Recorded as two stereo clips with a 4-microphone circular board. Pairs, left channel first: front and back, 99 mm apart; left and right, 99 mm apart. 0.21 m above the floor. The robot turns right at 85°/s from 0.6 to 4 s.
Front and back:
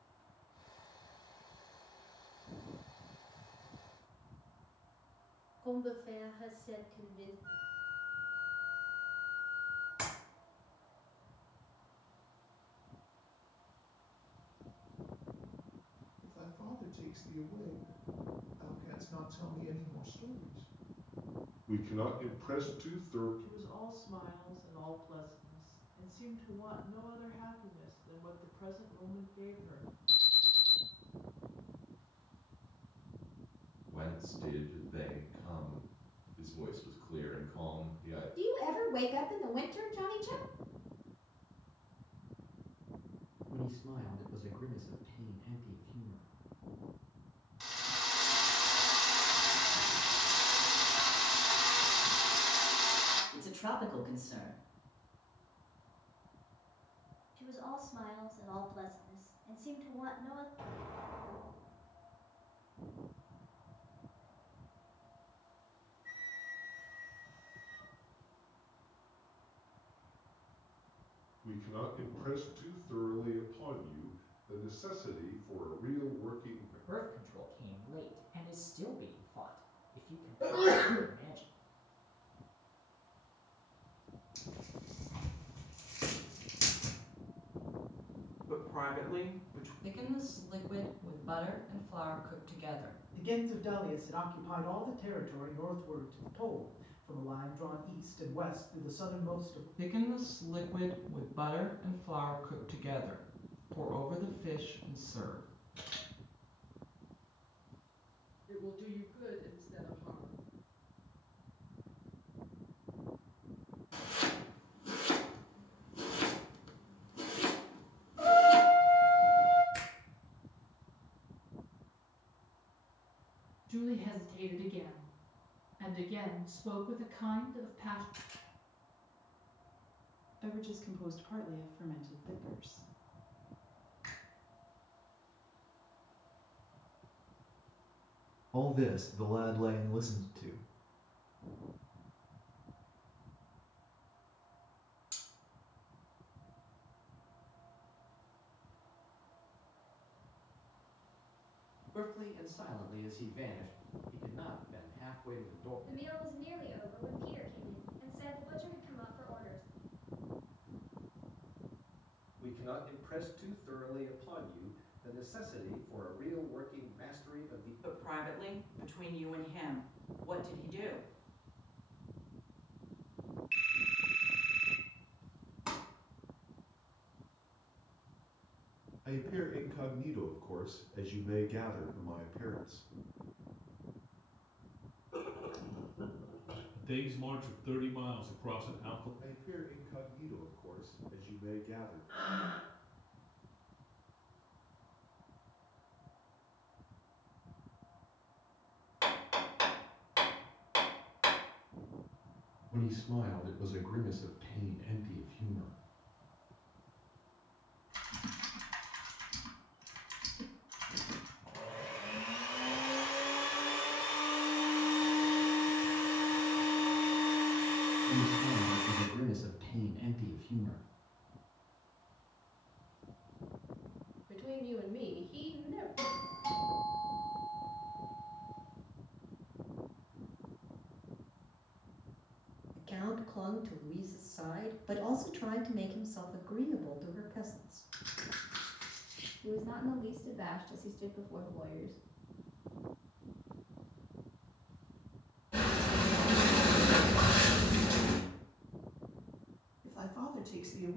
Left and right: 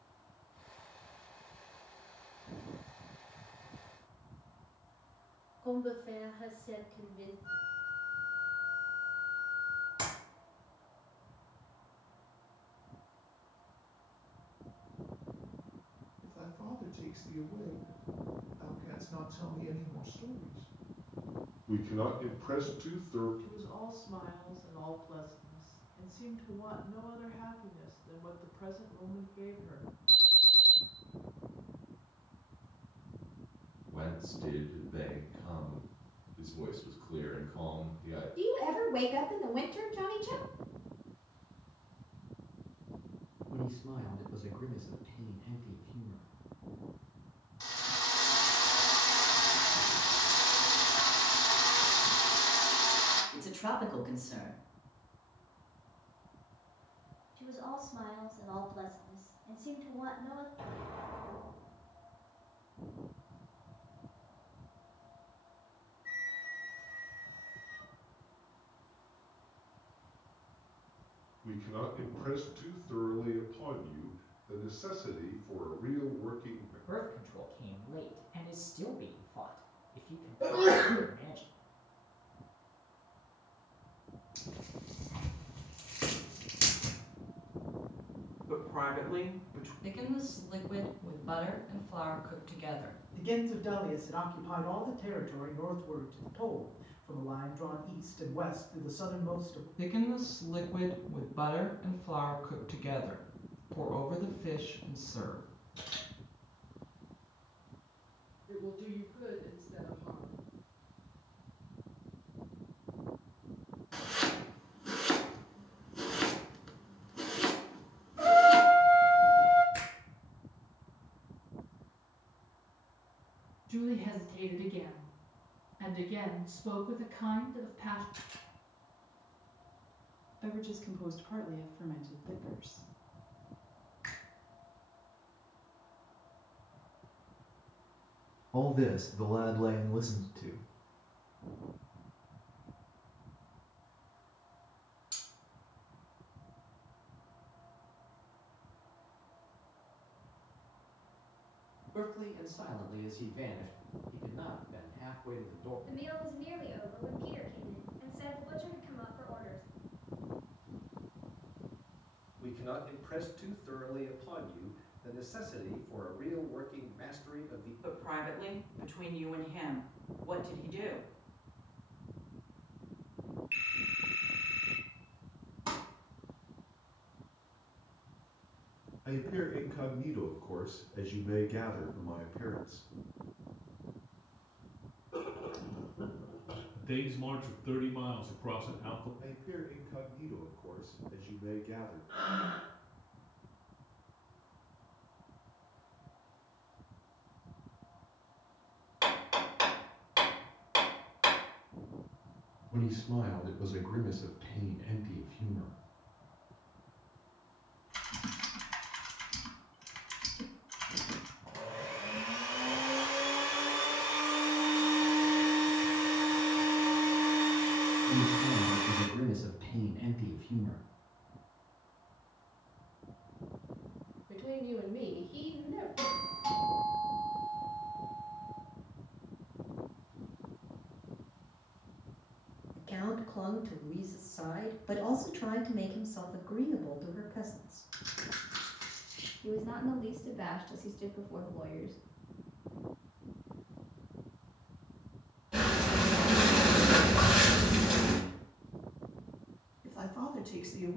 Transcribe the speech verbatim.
Combeferre has said convincingly If thy father takes thee away, thou canst not tell me any more stories. We cannot impress two-thirds. He was all smiles and all pleasantness, and seemed to want no other happiness than what the present moment gave her. Whence did they come? His voice was clear and calm. The eye- Do you ever wake up in the winter, Johnny Chuck? When he smiled, it was a grimace of pain, empty of humor. It's a tropical concern. She was all smiles and all pleasantness, and seemed to want no other... We cannot impress too thoroughly upon you the necessity for a real working... Birth control came late and is still being fought, if you can possibly imagine. But privately, between... Thicken this liquid with butter and flour cooked together. The Gens of Dalius had occupied all the territory northward to the pole, from a line drawn east and west through the southernmost of... Thicken this liquid with butter and flour cooked together. Pour over the fish and serve. It will do you good instead of harm. Julie hesitated again, and again spoke with a kind of passion. Beverages composed partly of fermented liquors. All this the lad lay and listened to. Swiftly and silently as he vanished, he could not have been halfway to the door. The meal was nearly over when Peter came in and said the butcher had come out for orders. We cannot impress too thoroughly upon you the necessity for a real working mastery of the... But privately, between you and him, what did he do? I appear incognito, of course, as you may gather from my appearance. A day's march of thirty miles across an alkali... I appear incognito, of course, as you may gather. When he smiled, it was a grimace of pain, empty of humor. When he smiled, it was a grimace of pain, empty of humor. Between you and me, he never... The Count clung to Louise's side, but also tried to make himself agreeable to her presence. He was not in the least abashed as he stood before the lawyers. If thy father takes thee away,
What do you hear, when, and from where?
5.6 s a woman speaking: 95° left, 1.1 m
7.4 s a flute: 70° right, 1.0 m
10.0 s a clap: 100° right, 1.7 m
16.2 s a man speaking: 40° right, 1.7 m
21.7 s a man speaking: 85° right, 1.5 m
23.4 s a woman speaking: 35° left, 1.4 m
30.1 s an alarm: 50° right, 1.7 m
33.9 s a man speaking: 35° right, 1.6 m
38.4 s a woman speaking: 30° right, 1.2 m
43.5 s a man speaking: 30° right, 1.9 m
47.6 s a drill: 90° left, 0.7 m
53.3 s a man speaking: 10° right, 1.2 m
57.4 s a woman speaking: 90° right, 1.7 m
60.6 s an explosion: 100° right, 1.5 m
66.0 s a flute: 125° right, 0.7 m
71.4 s a man speaking: 25° right, 1.9 m
76.9 s a man speaking: 140° left, 1.1 m
80.4 s a sneeze: 60° right, 1.7 m
84.3 s tearing paper: 30° left, 1.9 m
88.5 s a woman speaking: 30° right, 1.3 m
89.8 s a woman speaking: 145° left, 1.1 m
93.2 s a man speaking: 50° left, 1.2 m
99.8 s a woman speaking: 130° left, 1.2 m
105.8 s a camera shutter: 105° right, 1.7 m
108.5 s a woman speaking: 75° right, 1.3 m
113.9 s chopping: 5° left, 0.5 m
118.2 s a trumpet: 35° right, 1.0 m
119.7 s a finger snap: 80° right, 0.9 m
123.7 s a woman speaking: 115° right, 1.7 m
128.1 s a camera shutter: 75° right, 1.6 m
130.4 s a woman speaking: 85° right, 1.8 m
134.0 s a finger snap: 35° left, 1.6 m
138.5 s a man speaking: 120° left, 1.4 m
145.1 s cutlery clinking: 65° right, 1.4 m
151.9 s a man speaking: 60° right, 1.8 m
155.9 s a woman speaking: 25° right, 1.8 m
162.4 s a man speaking: straight ahead, 1.1 m
167.8 s a woman speaking: 70° right, 1.1 m
173.5 s a phone ringing: 90° right, 0.6 m
175.7 s crumpling: 100° right, 0.7 m
179.1 s a man speaking: 110° left, 1.0 m
185.1 s writing: 55° left, 0.6 m
186.7 s a man speaking: 70° left, 1.3 m
189.2 s a man speaking: 45° right, 1.9 m
192.1 s breathing: 70° right, 1.4 m
199.0 s hammering: 50° right, 1.9 m
202.7 s a man speaking: 65° right, 1.2 m
207.9 s typing on a keyboard: 170° left, 0.6 m
211.5 s a blender: 55° right, 0.8 m
218.1 s a man speaking: 95° right, 1.6 m
224.3 s a woman speaking: 110° right, 1.3 m
226.0 s a doorbell: 30° right, 1.5 m
232.8 s a woman speaking: 105° left, 1.0 m
237.9 s a crack: 65° right, 1.1 m
239.4 s a woman speaking: 170° right, 1.1 m
245.5 s breathing: 25° right, 1.0 m
249.8 s a man speaking: 25° left, 1.3 m